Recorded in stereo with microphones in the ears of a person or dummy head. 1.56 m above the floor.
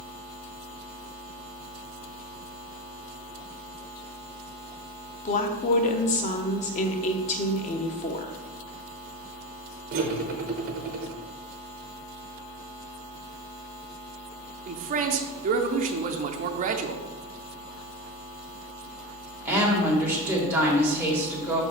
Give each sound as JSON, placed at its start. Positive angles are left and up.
{"t": 5.2, "sound": "a woman speaking", "side_deg": 40, "distance_m": 0.7}
{"t": 9.9, "sound": "cutlery clinking", "side_deg": -40, "distance_m": 0.8}
{"t": 14.7, "sound": "a man speaking", "side_deg": -40, "distance_m": 0.6}
{"t": 19.4, "sound": "a woman speaking", "side_deg": -10, "distance_m": 2.0}